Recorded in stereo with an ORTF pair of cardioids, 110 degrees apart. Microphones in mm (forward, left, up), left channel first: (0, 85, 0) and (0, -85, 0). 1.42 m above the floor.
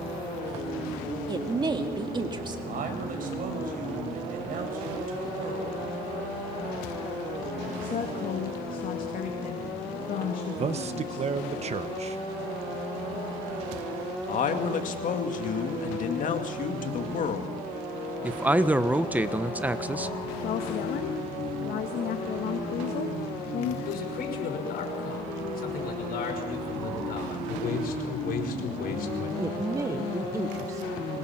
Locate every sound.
1.3 s a woman speaking: 25° right, 2.5 m
2.7 s a man speaking: 55° right, 6 m
7.8 s a woman speaking: 55° left, 2.5 m
10.6 s a man speaking: 40° right, 1.4 m
14.3 s a man speaking: 50° left, 2.5 m
18.2 s a man speaking: 10° right, 1.1 m
20.4 s a woman speaking: 65° left, 2 m
23.9 s a man speaking: 65° left, 6 m
27.5 s a man speaking: 60° left, 4.5 m
29.4 s a woman speaking: 20° right, 1.1 m